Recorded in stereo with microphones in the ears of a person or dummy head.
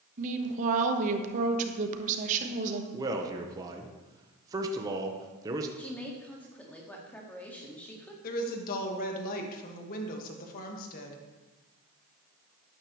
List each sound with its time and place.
0.2 s a woman speaking: 40° right (ahead or behind), 1.3 m
2.9 s a man speaking: 20° right (ahead or behind), 1.0 m
5.8 s a woman speaking: 10° left (ahead or behind), 1.9 m
8.2 s a woman speaking: 45° left (ahead or behind), 1.8 m